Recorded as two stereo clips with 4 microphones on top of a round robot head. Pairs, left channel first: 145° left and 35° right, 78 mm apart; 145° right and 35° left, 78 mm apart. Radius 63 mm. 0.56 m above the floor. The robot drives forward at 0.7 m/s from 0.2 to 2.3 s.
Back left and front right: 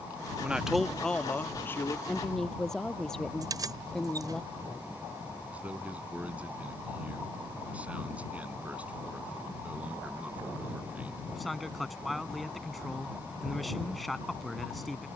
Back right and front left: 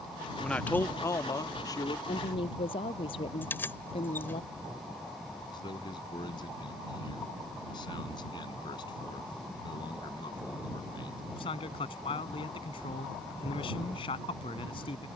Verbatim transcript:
When I told Alma, she looked... Underneath was always written, in your lifetime. So his words had been few. The sounds again burst forth, no longer muffled or faint. Sanger clutched wildly at the control, and the machine shot upward at a steep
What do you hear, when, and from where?
0.4 s a man speaking: 75° right; by 2.0 s 165° right
2.1 s a woman speaking: 135° right
3.4 s keys jangling: 80° right
5.5 s a man speaking: 110° right
11.3 s a man speaking: 130° right